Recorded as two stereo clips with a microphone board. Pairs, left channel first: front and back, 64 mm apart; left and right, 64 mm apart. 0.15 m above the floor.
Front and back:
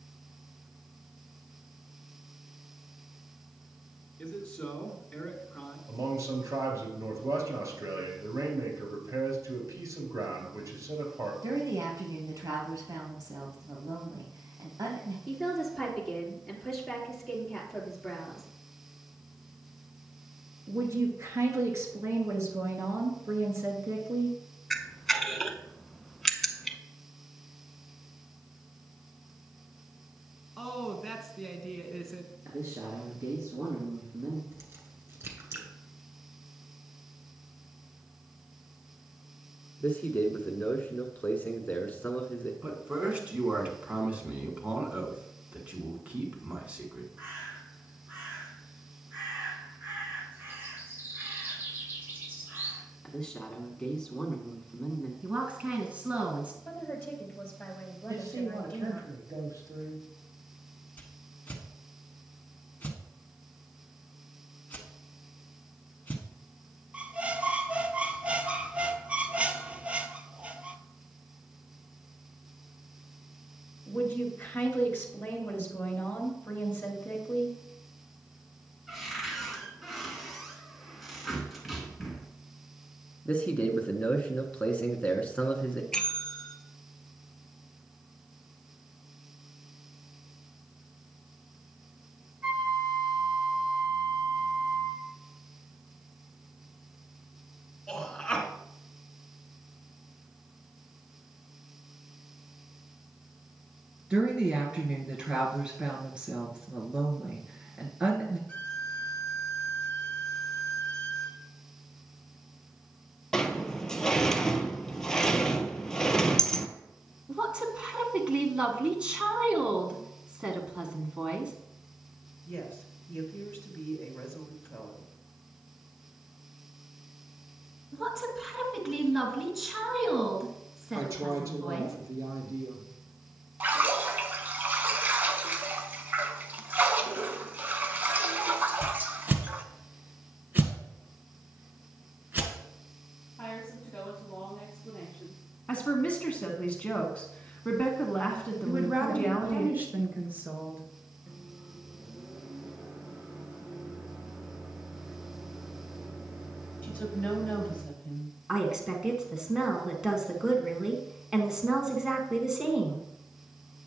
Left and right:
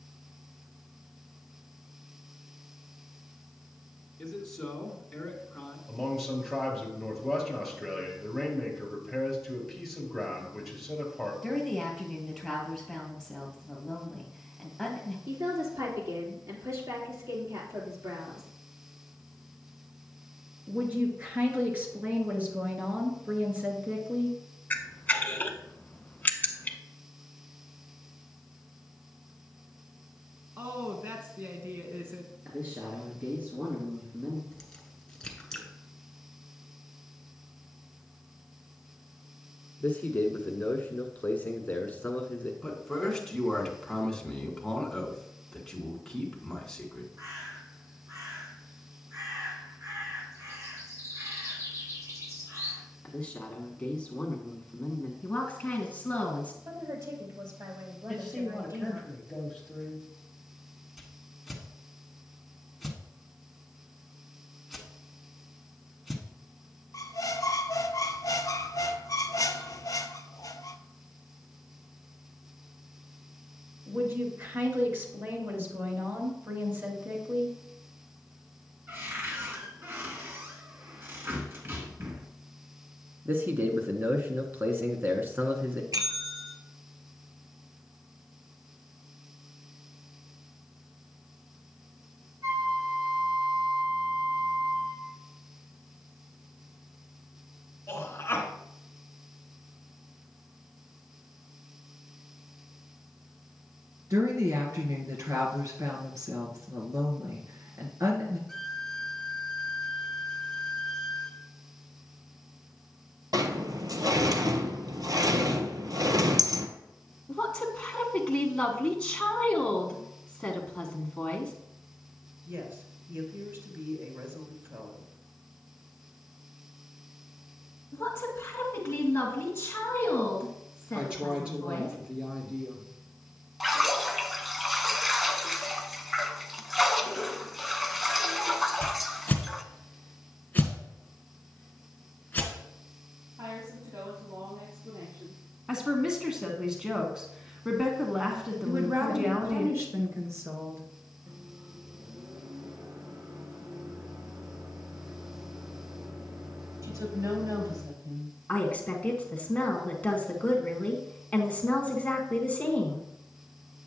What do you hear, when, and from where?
4.2 s a man speaking: 25° left, 1.7 m
5.9 s a man speaking: 175° right, 3 m
11.4 s a woman speaking: straight behind, 2.5 m
15.3 s a woman speaking: 85° right, 3 m
20.7 s a woman speaking: 150° right, 1.9 m
24.7 s a camera shutter: 80° left, 0.7 m
30.6 s a woman speaking: 85° right, 1.2 m
32.5 s a man speaking: 150° right, 2.5 m
34.5 s a crack: 165° left, 1.4 m
39.8 s a man speaking: 45° left, 1.3 m
42.6 s a man speaking: 160° left, 1.6 m
47.2 s a bird: 125° right, 4 m
53.0 s a man speaking: 55° left, 1.3 m
55.2 s a woman speaking: 135° left, 1.6 m
56.6 s a woman speaking: 65° right, 3 m
58.1 s a man speaking: 175° right, 3.5 m
61.0 s a whoosh: 5° right, 1.1 m
66.9 s a squeak: 110° left, 0.5 m
73.9 s a woman speaking: 50° right, 2.5 m
78.9 s a cupboard door: 90° right, 2.0 m
83.2 s a man speaking: 55° right, 1.3 m
85.9 s a bell: 80° right, 0.9 m
92.4 s a flute: 105° right, 3 m
97.9 s a man speaking: 70° left, 1.4 m
104.1 s a woman speaking: 105° right, 1.9 m
108.5 s a violin: 15° left, 0.7 m
113.3 s a sliding door: 80° right, 0.7 m
117.3 s a woman speaking: 135° left, 1.1 m
122.5 s a woman speaking: 55° right, 2 m
127.9 s a woman speaking: 95° left, 1.4 m
130.9 s a woman speaking: 165° right, 2.5 m
133.6 s a splash: 175° right, 0.5 m
138.8 s a whoosh: 140° left, 1.5 m
143.4 s a woman speaking: 60° right, 3 m
145.7 s a woman speaking: 25° right, 1.3 m
148.7 s a woman speaking: 125° right, 2 m
151.3 s a microwave: 115° right, 2.5 m
156.8 s a woman speaking: 70° right, 4 m
158.5 s a woman speaking: 115° left, 1.5 m